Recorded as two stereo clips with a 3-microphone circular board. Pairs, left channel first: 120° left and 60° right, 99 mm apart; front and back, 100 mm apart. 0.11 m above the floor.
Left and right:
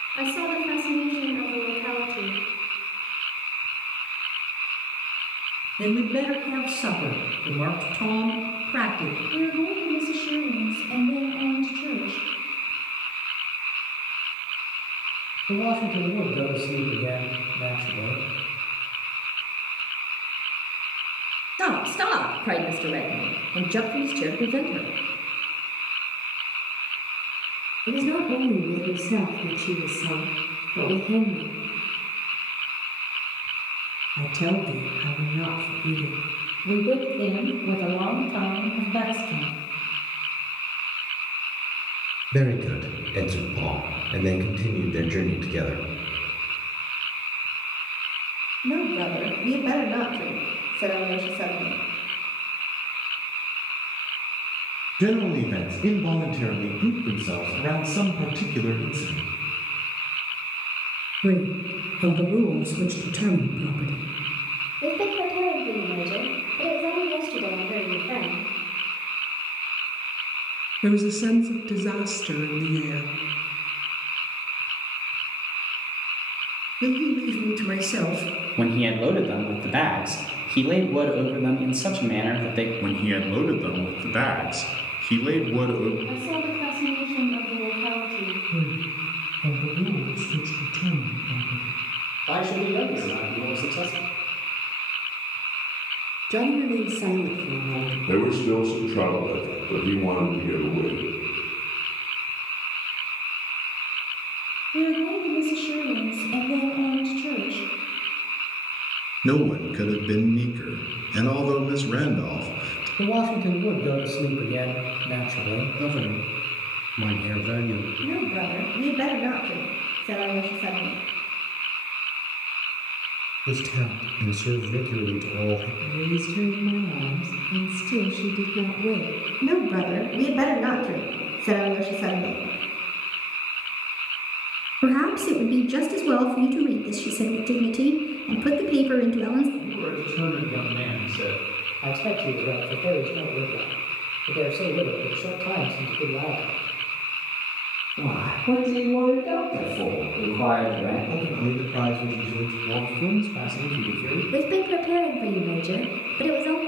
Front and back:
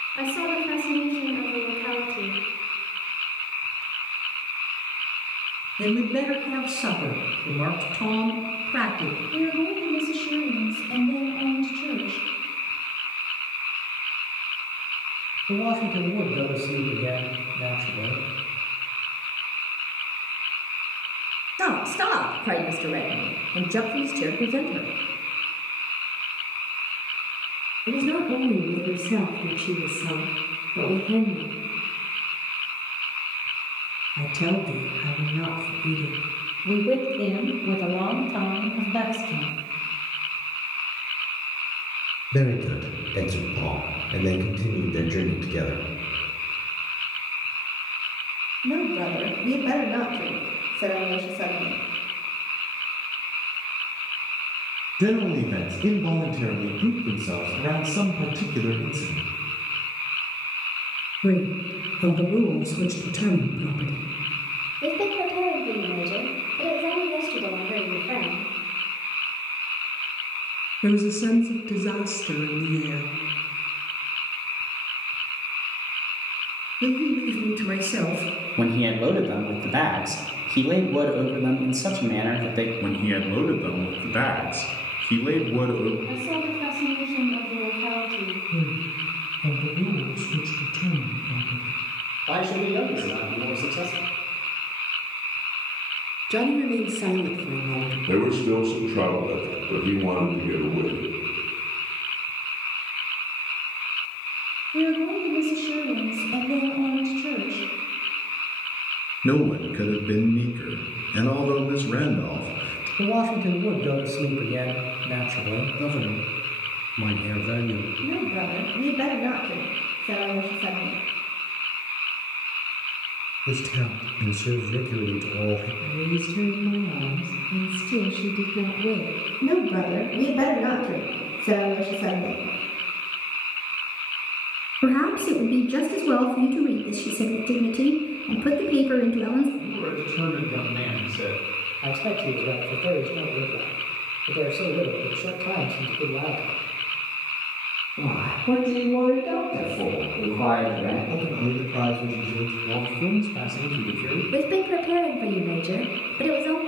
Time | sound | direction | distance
0.1 | a woman speaking | 30° right | 1.8 m
5.8 | a man speaking | 115° right | 1.7 m
9.3 | a woman speaking | 85° left | 3 m
15.5 | a man speaking | 130° left | 2.5 m
21.6 | a woman speaking | 130° right | 1.4 m
27.9 | a woman speaking | 115° right | 3 m
34.2 | a woman speaking | 100° right | 2.5 m
36.6 | a woman speaking | 95° left | 2 m
42.3 | a man speaking | 20° left | 1.8 m
48.6 | a woman speaking | 150° right | 4 m
55.0 | a man speaking | 170° right | 1.4 m
61.2 | a man speaking | 15° right | 1.4 m
64.8 | a woman speaking | 140° right | 4 m
70.8 | a woman speaking | 30° left | 1.2 m
76.8 | a man speaking | 140° right | 1.8 m
78.6 | a man speaking | 135° right | 1.8 m
82.8 | a man speaking | 30° left | 1.3 m
86.0 | a woman speaking | 135° right | 2.5 m
88.5 | a man speaking | 10° left | 2.0 m
92.3 | a man speaking | 155° left | 4.5 m
96.3 | a woman speaking | 90° right | 1.3 m
98.1 | a man speaking | 155° left | 3.5 m
104.7 | a woman speaking | 125° left | 3 m
109.2 | a man speaking | 35° left | 1.1 m
113.0 | a man speaking | 135° left | 1.5 m
115.8 | a man speaking | 5° left | 1.3 m
118.0 | a woman speaking | 145° right | 1.9 m
123.5 | a man speaking | 40° right | 1.3 m
125.8 | a woman speaking | 65° left | 1.5 m
129.4 | a woman speaking | 35° left | 4.5 m
134.8 | a woman speaking | 20° left | 1.1 m
139.6 | a man speaking | 105° left | 3.5 m
141.8 | a man speaking | 165° right | 3.5 m
148.0 | a man speaking | 70° left | 4 m
151.1 | a man speaking | 165° right | 1.7 m
152.7 | a man speaking | 95° left | 2.5 m
154.3 | a woman speaking | 140° left | 1.4 m